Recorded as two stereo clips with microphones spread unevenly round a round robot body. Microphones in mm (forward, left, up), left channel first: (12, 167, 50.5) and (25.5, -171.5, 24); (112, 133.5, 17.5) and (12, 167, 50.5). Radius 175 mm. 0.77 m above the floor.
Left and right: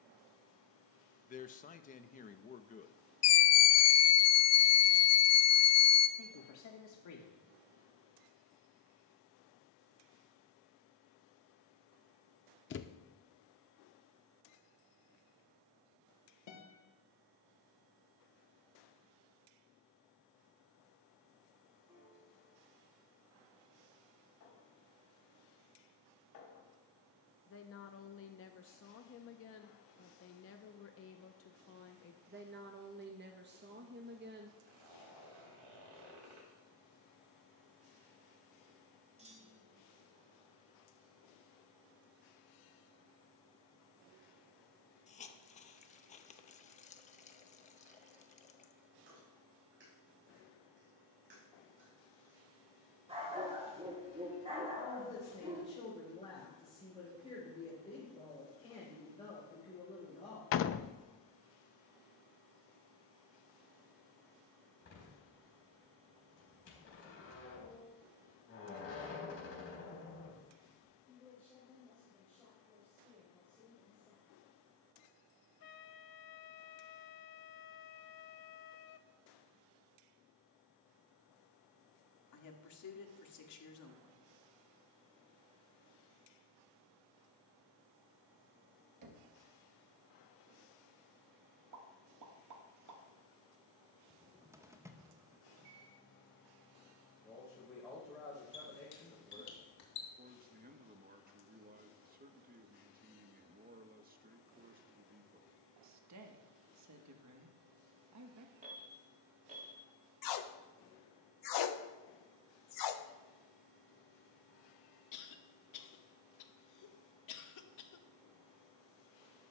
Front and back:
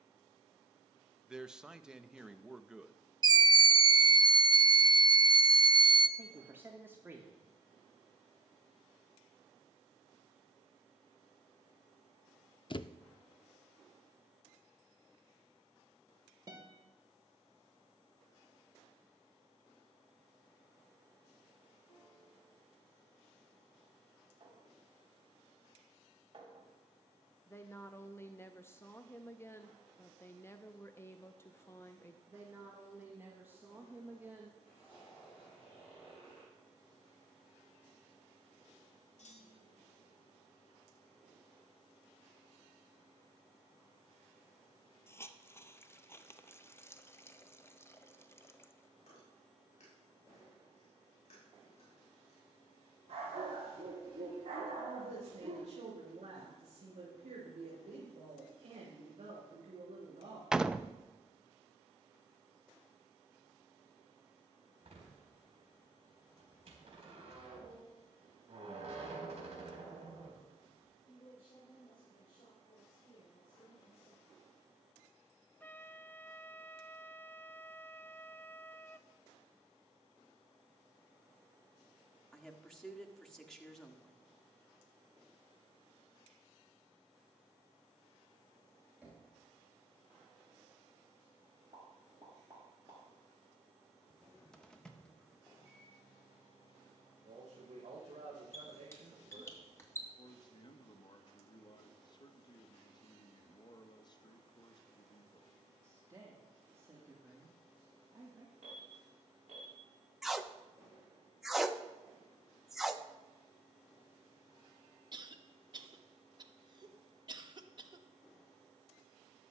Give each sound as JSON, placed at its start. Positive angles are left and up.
{"t": 1.3, "sound": "a man speaking", "azimuth_deg": 45, "distance_m": 0.6}
{"t": 3.2, "sound": "a scream", "azimuth_deg": 105, "distance_m": 0.7}
{"t": 6.2, "sound": "a man speaking", "azimuth_deg": 80, "distance_m": 1.2}
{"t": 12.7, "sound": "a thud", "azimuth_deg": 40, "distance_m": 0.5}
{"t": 16.5, "sound": "a guitar", "azimuth_deg": 110, "distance_m": 1.5}
{"t": 21.9, "sound": "a piano", "azimuth_deg": -10, "distance_m": 3.0}
{"t": 24.4, "sound": "a clink", "azimuth_deg": 130, "distance_m": 3.0}
{"t": 27.5, "sound": "a woman speaking", "azimuth_deg": 40, "distance_m": 0.7}
{"t": 32.3, "sound": "a woman speaking", "azimuth_deg": -105, "distance_m": 0.7}
{"t": 34.6, "sound": "a zipper", "azimuth_deg": -105, "distance_m": 3.0}
{"t": 39.2, "sound": "a clunk", "azimuth_deg": -15, "distance_m": 1.6}
{"t": 45.1, "sound": "a hiss", "azimuth_deg": 25, "distance_m": 0.8}
{"t": 49.0, "sound": "chewing", "azimuth_deg": -30, "distance_m": 5.5}
{"t": 53.1, "sound": "a dog barking", "azimuth_deg": -160, "distance_m": 3.0}
{"t": 54.8, "sound": "a woman speaking", "azimuth_deg": 165, "distance_m": 3.5}
{"t": 60.5, "sound": "a door slam", "azimuth_deg": 55, "distance_m": 0.5}
{"t": 64.8, "sound": "a door slam", "azimuth_deg": 145, "distance_m": 4.0}
{"t": 71.0, "sound": "a woman speaking", "azimuth_deg": 5, "distance_m": 3.5}
{"t": 75.6, "sound": "a flute", "azimuth_deg": 60, "distance_m": 0.6}
{"t": 82.3, "sound": "a woman speaking", "azimuth_deg": 55, "distance_m": 1.6}
{"t": 89.0, "sound": "knocking", "azimuth_deg": -105, "distance_m": 1.3}
{"t": 91.7, "sound": "a pop", "azimuth_deg": -120, "distance_m": 1.5}
{"t": 94.1, "sound": "a cupboard door", "azimuth_deg": -30, "distance_m": 0.7}
{"t": 95.5, "sound": "a microwave", "azimuth_deg": -130, "distance_m": 3.5}
{"t": 97.2, "sound": "a man speaking", "azimuth_deg": 175, "distance_m": 3.5}
{"t": 98.5, "sound": "a squeak", "azimuth_deg": 50, "distance_m": 2.5}
{"t": 100.2, "sound": "a man speaking", "azimuth_deg": -30, "distance_m": 0.9}
{"t": 105.8, "sound": "a woman speaking", "azimuth_deg": -120, "distance_m": 1.1}
{"t": 108.6, "sound": "an alarm", "azimuth_deg": -155, "distance_m": 1.8}
{"t": 110.2, "sound": "tape being pulled", "azimuth_deg": 65, "distance_m": 0.9}
{"t": 115.1, "sound": "a cough", "azimuth_deg": 105, "distance_m": 1.3}